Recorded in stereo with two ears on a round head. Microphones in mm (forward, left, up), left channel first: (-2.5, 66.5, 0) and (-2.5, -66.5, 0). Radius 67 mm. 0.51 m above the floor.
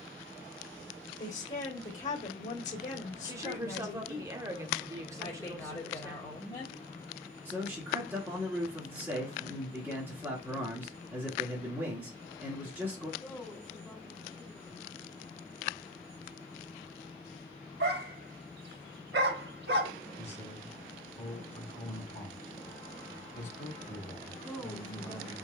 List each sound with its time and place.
1.2 s a woman speaking: 50° left (ahead or behind), 1.6 m
3.2 s a woman speaking: 20° right (ahead or behind), 0.9 m
5.2 s a woman speaking: 25° left (ahead or behind), 1.3 m
7.5 s a man speaking: 15° right (ahead or behind), 1.3 m
13.2 s a woman speaking: 5° left (ahead or behind), 1.1 m
17.8 s a dog barking: 75° right (ahead or behind), 0.9 m
20.2 s a man speaking: 45° left (ahead or behind), 1.0 m
24.4 s a woman speaking: 25° left (ahead or behind), 1.1 m